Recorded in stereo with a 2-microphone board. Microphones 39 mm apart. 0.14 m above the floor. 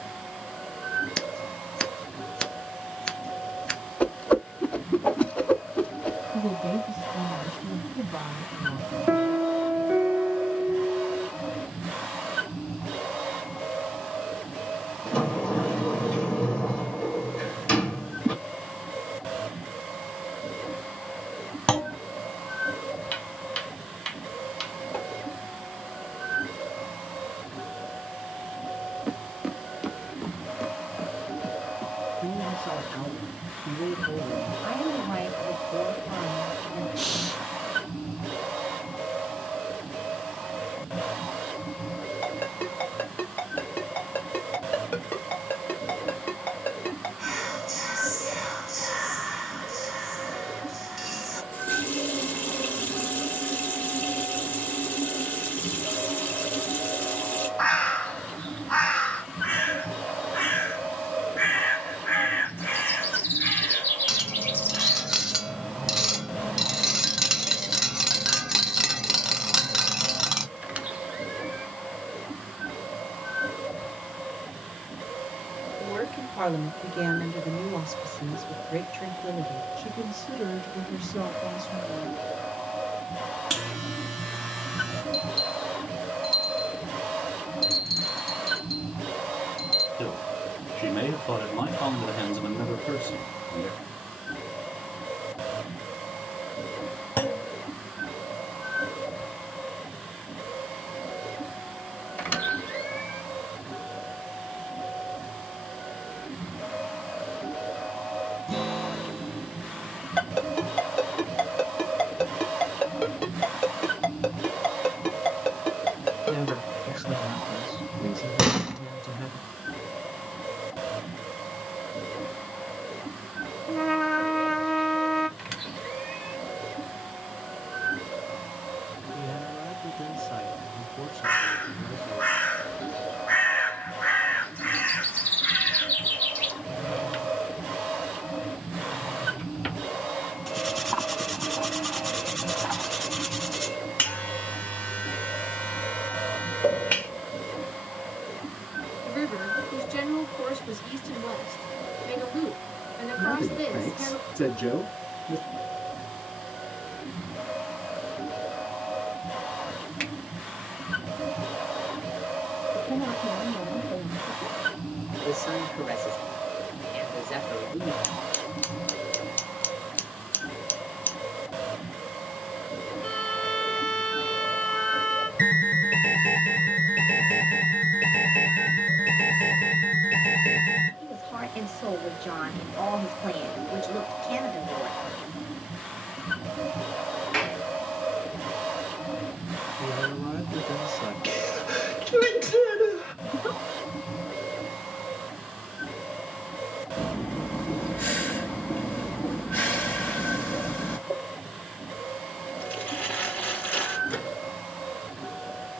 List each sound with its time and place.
1.2 s scissors: 20° left (ahead or behind), 1.0 m
4.0 s a whoosh: 35° left (ahead or behind), 0.7 m
6.3 s a woman speaking: 20° right (ahead or behind), 1.2 m
9.1 s a piano: 50° right (ahead or behind), 0.6 m
15.1 s a sliding door: 25° left (ahead or behind), 2.5 m
18.2 s a whoosh: 10° right (ahead or behind), 0.8 m
21.7 s a clunk: 20° left (ahead or behind), 0.9 m
23.1 s footsteps: 40° left (ahead or behind), 1.5 m; by 24.8 s centre (ahead or behind), 2.0 m
24.9 s tapping: 50° left (ahead or behind), 3 m
29.1 s footsteps: 15° right (ahead or behind), 0.9 m; by 31.9 s centre (ahead or behind), 2.5 m
32.2 s a man speaking: 30° left (ahead or behind), 1.8 m
34.6 s a woman speaking: 20° left (ahead or behind), 3 m
37.0 s breathing: centre (ahead or behind), 0.9 m
42.2 s a ringtone: 50° left (ahead or behind), 1.7 m
47.2 s whispering: centre (ahead or behind), 2 m
51.5 s a running tap: 50° left (ahead or behind), 1.6 m
57.6 s a bird: 30° left (ahead or behind), 1.2 m
59.4 s a bird: 60° left (ahead or behind), 2.5 m
64.1 s a clink: 15° right (ahead or behind), 1.0 m
70.6 s a squeak: 35° right (ahead or behind), 1.1 m
75.8 s a woman speaking: 20° left (ahead or behind), 3 m
79.8 s a woman speaking: 10° left (ahead or behind), 2.5 m
83.5 s a buzzer: centre (ahead or behind), 3 m
85.1 s a bell: 10° left (ahead or behind), 2.5 m
90.0 s a man speaking: 55° left (ahead or behind), 3 m
97.2 s a clunk: 55° left (ahead or behind), 0.6 m
102.2 s a squeak: 45° left (ahead or behind), 3 m
108.5 s a guitar: centre (ahead or behind), 0.8 m
110.2 s a ringtone: 20° left (ahead or behind), 2 m
116.3 s a woman speaking: 15° right (ahead or behind), 1.0 m
118.4 s a door slam: 15° right (ahead or behind), 1.0 m
123.7 s a trumpet: 5° left (ahead or behind), 0.8 m
125.4 s a squeak: 5° left (ahead or behind), 3 m
129.1 s a man speaking: 20° left (ahead or behind), 1.0 m
131.2 s a bird: 45° left (ahead or behind), 1.5 m
136.6 s a drawer: 15° left (ahead or behind), 2.5 m
140.5 s cutlery clinking: 5° left (ahead or behind), 0.7 m
144.0 s a buzzer: 45° left (ahead or behind), 2 m
146.6 s a pop: 50° left (ahead or behind), 2.5 m
149.1 s a woman speaking: 20° left (ahead or behind), 1.4 m
153.2 s a man speaking: 35° left (ahead or behind), 1.9 m
160.0 s a finger snap: 25° left (ahead or behind), 1.9 m
162.7 s a woman speaking: 40° left (ahead or behind), 3 m
165.2 s a man speaking: 10° left (ahead or behind), 2.5 m
168.0 s scissors: 55° left (ahead or behind), 0.5 m
173.0 s a violin: 25° left (ahead or behind), 1.5 m
175.4 s an alarm: 35° left (ahead or behind), 2 m
181.0 s a woman speaking: 5° left (ahead or behind), 2.5 m
187.3 s a clap: 10° left (ahead or behind), 2.5 m
189.8 s a man speaking: 10° right (ahead or behind), 1.1 m
191.2 s a sneeze: 25° left (ahead or behind), 2.5 m
193.2 s a giggle: 30° left (ahead or behind), 1.0 m
197.0 s breathing: 50° left (ahead or behind), 3.5 m
201.1 s crumpling: 45° left (ahead or behind), 3 m
204.1 s a microwave: 40° left (ahead or behind), 1.4 m